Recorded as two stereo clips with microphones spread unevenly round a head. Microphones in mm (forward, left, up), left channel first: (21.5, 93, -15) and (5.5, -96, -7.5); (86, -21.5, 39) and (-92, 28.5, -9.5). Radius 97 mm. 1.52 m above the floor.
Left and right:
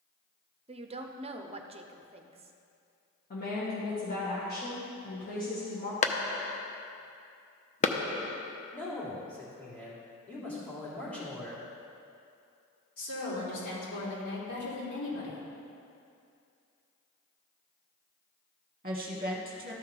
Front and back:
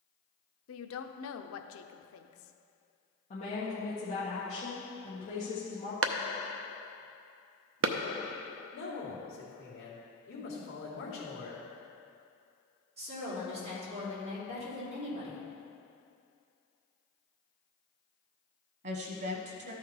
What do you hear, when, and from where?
0.7 s a woman speaking: 35° right, 0.7 m
3.3 s a woman speaking: 40° left, 1.5 m
6.0 s a clap: 140° left, 0.7 m
8.7 s a man speaking: 5° left, 3 m
13.0 s a woman speaking: 105° left, 3 m
18.8 s a woman speaking: 160° right, 1.1 m